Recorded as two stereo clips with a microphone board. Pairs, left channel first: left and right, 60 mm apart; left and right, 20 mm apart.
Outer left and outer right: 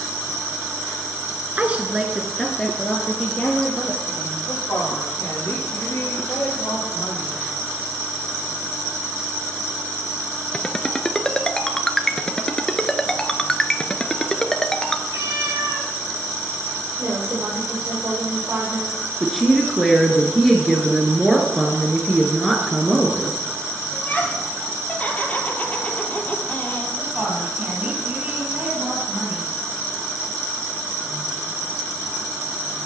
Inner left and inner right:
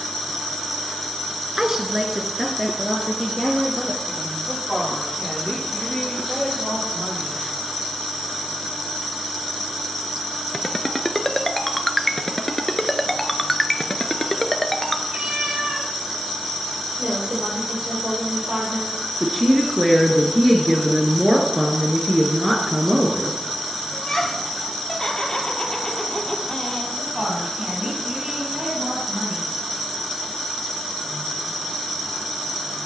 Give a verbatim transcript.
I should like to discuss their philosophy together, but... No problem, Candy. Maybe boys want money. The Chi declared that he had given them more fun than if he had not come over. No problem, Candy. Maybe boys want money.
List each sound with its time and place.
1.6 s a woman speaking: 30° right (ahead or behind), 1.2 m; by 4.4 s 30° left (ahead or behind), 3 m
4.5 s a woman speaking: 70° left (ahead or behind), 6.5 m
10.5 s a ringtone: 10° left (ahead or behind), 0.7 m
15.1 s a cat meowing: 85° right, 5.5 m
17.0 s a woman speaking: 55° right (ahead or behind), 3 m
19.2 s a woman speaking: 5° left (ahead or behind), 1.8 m
23.9 s laughter: 30° left (ahead or behind), 2 m
27.0 s a woman speaking: 25° right (ahead or behind), 3 m